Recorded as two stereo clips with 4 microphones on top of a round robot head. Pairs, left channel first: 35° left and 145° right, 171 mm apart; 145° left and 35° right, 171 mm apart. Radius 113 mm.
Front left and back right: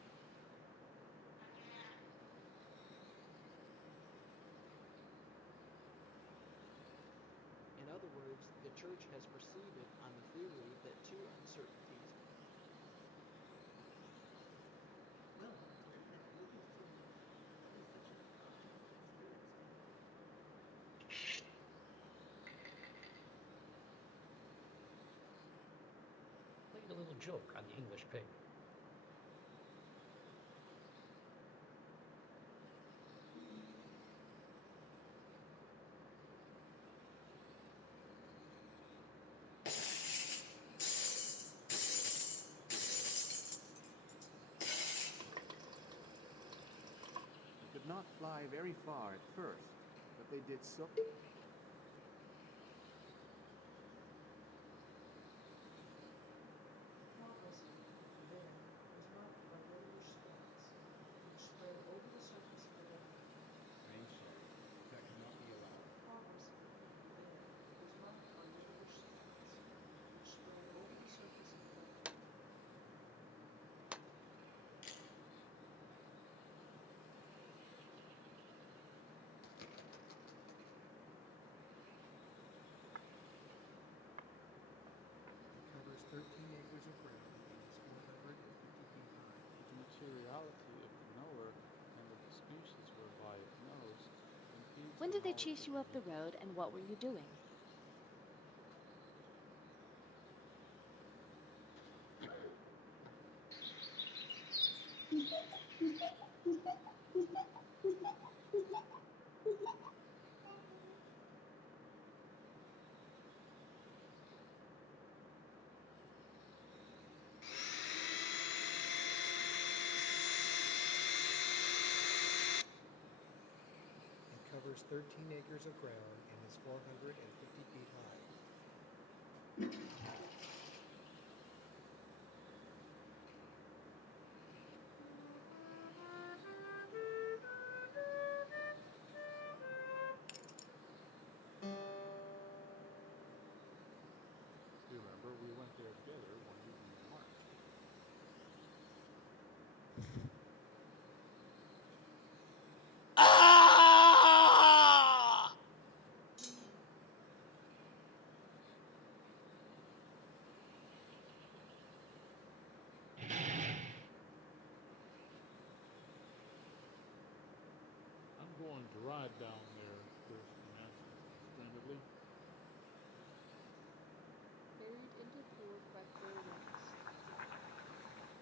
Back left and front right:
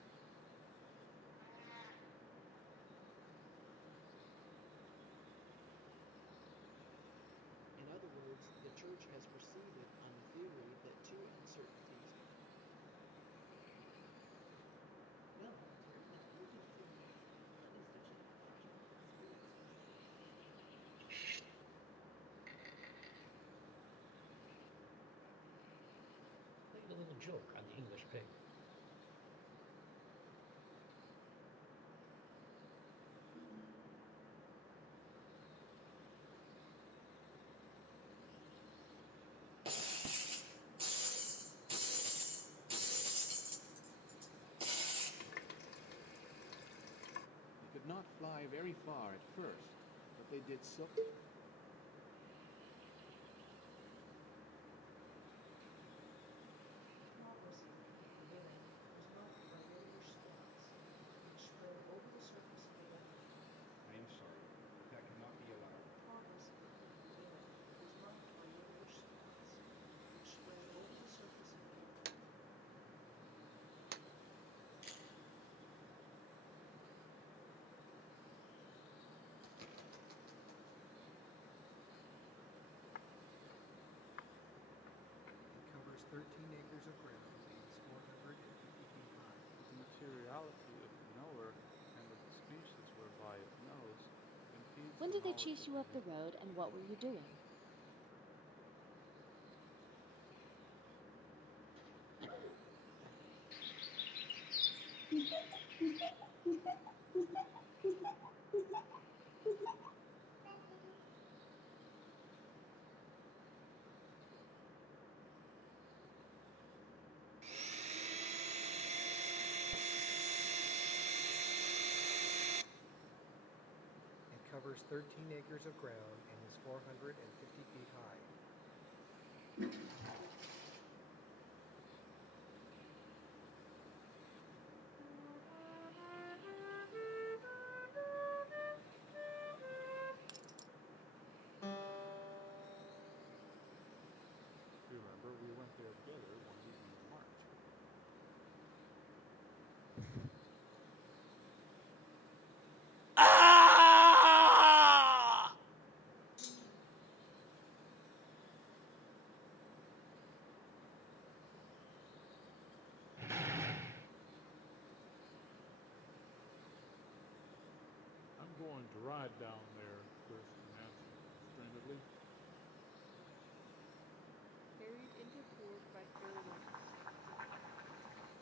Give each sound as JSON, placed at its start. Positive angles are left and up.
{"t": 1.4, "sound": "a cat meowing", "azimuth_deg": 35, "distance_m": 5.0}
{"t": 7.8, "sound": "a woman speaking", "azimuth_deg": -50, "distance_m": 1.9}
{"t": 15.4, "sound": "a woman speaking", "azimuth_deg": 20, "distance_m": 7.0}
{"t": 21.0, "sound": "cutlery clinking", "azimuth_deg": -55, "distance_m": 1.3}
{"t": 22.5, "sound": "tapping", "azimuth_deg": -70, "distance_m": 9.5}
{"t": 26.7, "sound": "a man speaking", "azimuth_deg": -60, "distance_m": 2.5}
{"t": 33.3, "sound": "a ringtone", "azimuth_deg": 20, "distance_m": 7.0}
{"t": 39.6, "sound": "breaking glass", "azimuth_deg": 25, "distance_m": 6.5}
{"t": 45.2, "sound": "a running tap", "azimuth_deg": 150, "distance_m": 1.3}
{"t": 47.6, "sound": "a man speaking", "azimuth_deg": 150, "distance_m": 1.2}
{"t": 51.0, "sound": "a cowbell", "azimuth_deg": -40, "distance_m": 0.8}
{"t": 57.1, "sound": "a woman speaking", "azimuth_deg": -40, "distance_m": 6.5}
{"t": 63.9, "sound": "a man speaking", "azimuth_deg": 45, "distance_m": 6.5}
{"t": 66.0, "sound": "a woman speaking", "azimuth_deg": -80, "distance_m": 7.0}
{"t": 72.0, "sound": "a drawer", "azimuth_deg": -65, "distance_m": 0.5}
{"t": 74.8, "sound": "a camera shutter", "azimuth_deg": -10, "distance_m": 9.0}
{"t": 79.4, "sound": "a bird", "azimuth_deg": 0, "distance_m": 7.5}
{"t": 83.0, "sound": "footsteps", "azimuth_deg": -175, "distance_m": 1.2}
{"t": 85.5, "sound": "a man speaking", "azimuth_deg": 55, "distance_m": 6.0}
{"t": 89.6, "sound": "a man speaking", "azimuth_deg": 70, "distance_m": 1.5}
{"t": 95.0, "sound": "a woman speaking", "azimuth_deg": -50, "distance_m": 1.0}
{"t": 101.8, "sound": "running footsteps", "azimuth_deg": 25, "distance_m": 7.5}
{"t": 103.5, "sound": "a bird", "azimuth_deg": 110, "distance_m": 1.8}
{"t": 105.1, "sound": "laughter", "azimuth_deg": 80, "distance_m": 1.1}
{"t": 110.4, "sound": "a child speaking", "azimuth_deg": -75, "distance_m": 9.5}
{"t": 117.4, "sound": "a blender", "azimuth_deg": 20, "distance_m": 0.8}
{"t": 124.3, "sound": "a man speaking", "azimuth_deg": 70, "distance_m": 2.0}
{"t": 129.6, "sound": "a toilet flushing", "azimuth_deg": -15, "distance_m": 5.5}
{"t": 135.0, "sound": "a flute", "azimuth_deg": 50, "distance_m": 1.1}
{"t": 140.3, "sound": "keys jangling", "azimuth_deg": 25, "distance_m": 0.7}
{"t": 141.6, "sound": "a guitar", "azimuth_deg": 70, "distance_m": 4.0}
{"t": 144.9, "sound": "a man speaking", "azimuth_deg": -90, "distance_m": 1.0}
{"t": 149.9, "sound": "a thud", "azimuth_deg": 45, "distance_m": 1.7}
{"t": 153.2, "sound": "a scream", "azimuth_deg": 30, "distance_m": 0.8}
{"t": 156.4, "sound": "a clunk", "azimuth_deg": 125, "distance_m": 1.1}
{"t": 163.2, "sound": "a door slam", "azimuth_deg": -105, "distance_m": 0.8}
{"t": 168.4, "sound": "a man speaking", "azimuth_deg": 80, "distance_m": 1.3}
{"t": 174.8, "sound": "a woman speaking", "azimuth_deg": -105, "distance_m": 1.1}
{"t": 176.2, "sound": "boiling", "azimuth_deg": 35, "distance_m": 5.5}